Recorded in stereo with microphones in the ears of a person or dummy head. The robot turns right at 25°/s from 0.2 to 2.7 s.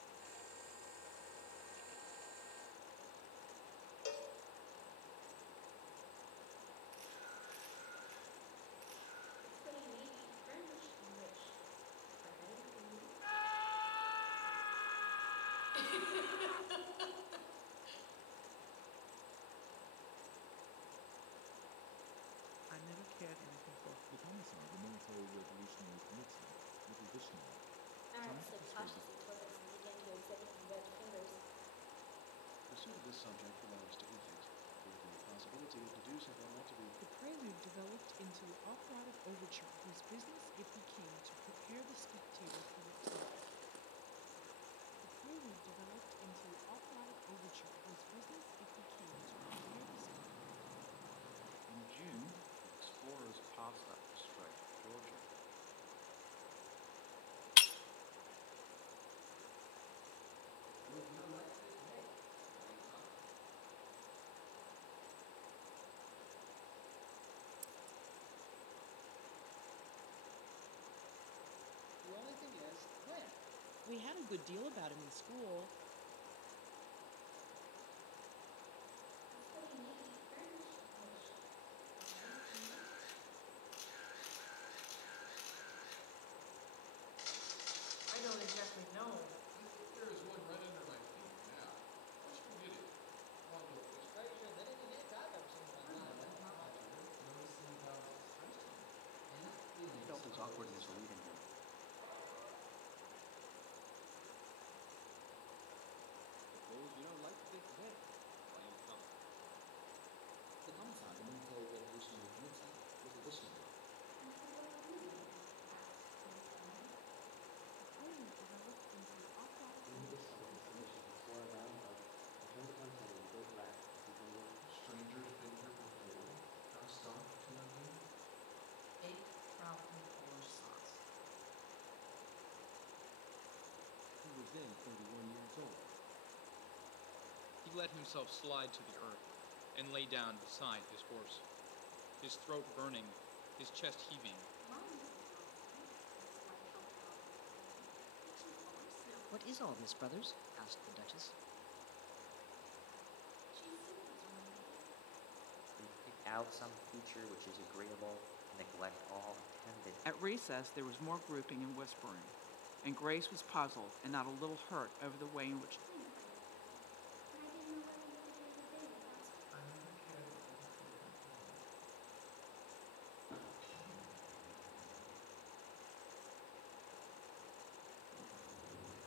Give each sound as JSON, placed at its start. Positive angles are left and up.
{"t": 4.0, "sound": "a cowbell", "side_deg": 65, "distance_m": 3.0}
{"t": 6.9, "sound": "a camera shutter", "side_deg": -40, "distance_m": 5.0}
{"t": 9.4, "sound": "a woman speaking", "side_deg": 10, "distance_m": 4.5}
{"t": 13.2, "sound": "a scream", "side_deg": 25, "distance_m": 2.0}
{"t": 15.7, "sound": "a giggle", "side_deg": 75, "distance_m": 3.5}
{"t": 22.7, "sound": "a man speaking", "side_deg": 60, "distance_m": 0.9}
{"t": 24.1, "sound": "a man speaking", "side_deg": -60, "distance_m": 0.8}
{"t": 28.1, "sound": "a woman speaking", "side_deg": 20, "distance_m": 4.0}
{"t": 32.7, "sound": "a man speaking", "side_deg": 35, "distance_m": 2.5}
{"t": 37.0, "sound": "a woman speaking", "side_deg": -45, "distance_m": 0.7}
{"t": 42.5, "sound": "footsteps", "side_deg": -55, "distance_m": 2.5}
{"t": 45.0, "sound": "a woman speaking", "side_deg": 35, "distance_m": 0.8}
{"t": 49.1, "sound": "footsteps", "side_deg": 15, "distance_m": 1.6}
{"t": 51.7, "sound": "a man speaking", "side_deg": -5, "distance_m": 1.6}
{"t": 57.6, "sound": "breaking glass", "side_deg": 45, "distance_m": 0.8}
{"t": 60.7, "sound": "a man speaking", "side_deg": 15, "distance_m": 9.5}
{"t": 67.6, "sound": "scissors", "side_deg": -50, "distance_m": 1.2}
{"t": 72.0, "sound": "a woman speaking", "side_deg": -20, "distance_m": 2.5}
{"t": 73.9, "sound": "a woman speaking", "side_deg": -35, "distance_m": 0.7}
{"t": 79.3, "sound": "a woman speaking", "side_deg": -20, "distance_m": 4.5}
{"t": 82.0, "sound": "a camera shutter", "side_deg": 85, "distance_m": 5.0}
{"t": 88.1, "sound": "a woman speaking", "side_deg": 70, "distance_m": 4.5}
{"t": 89.5, "sound": "a man speaking", "side_deg": 55, "distance_m": 6.5}
{"t": 93.9, "sound": "a man speaking", "side_deg": 30, "distance_m": 5.5}
{"t": 95.8, "sound": "a woman speaking", "side_deg": 85, "distance_m": 8.0}
{"t": 99.9, "sound": "a man speaking", "side_deg": -10, "distance_m": 2.5}
{"t": 102.0, "sound": "a squeak", "side_deg": -25, "distance_m": 3.0}
{"t": 106.5, "sound": "a man speaking", "side_deg": -35, "distance_m": 1.5}
{"t": 110.7, "sound": "a man speaking", "side_deg": -25, "distance_m": 3.5}
{"t": 114.2, "sound": "a woman speaking", "side_deg": -45, "distance_m": 5.0}
{"t": 117.8, "sound": "a woman speaking", "side_deg": 70, "distance_m": 2.0}
{"t": 119.9, "sound": "a man speaking", "side_deg": 15, "distance_m": 3.5}
{"t": 124.6, "sound": "a man speaking", "side_deg": 0, "distance_m": 8.0}
{"t": 129.0, "sound": "a woman speaking", "side_deg": 65, "distance_m": 5.5}
{"t": 134.2, "sound": "a man speaking", "side_deg": -50, "distance_m": 1.4}
{"t": 137.7, "sound": "a man speaking", "side_deg": 35, "distance_m": 1.1}
{"t": 144.6, "sound": "a woman speaking", "side_deg": 75, "distance_m": 4.0}
{"t": 149.3, "sound": "a man speaking", "side_deg": 65, "distance_m": 1.0}
{"t": 153.5, "sound": "a woman speaking", "side_deg": -45, "distance_m": 6.0}
{"t": 155.8, "sound": "a man speaking", "side_deg": 20, "distance_m": 1.7}
{"t": 160.1, "sound": "a woman speaking", "side_deg": 10, "distance_m": 0.5}
{"t": 165.9, "sound": "a woman speaking", "side_deg": -55, "distance_m": 4.0}
{"t": 169.5, "sound": "a man speaking", "side_deg": 70, "distance_m": 9.5}
{"t": 173.3, "sound": "a drawer", "side_deg": 10, "distance_m": 9.0}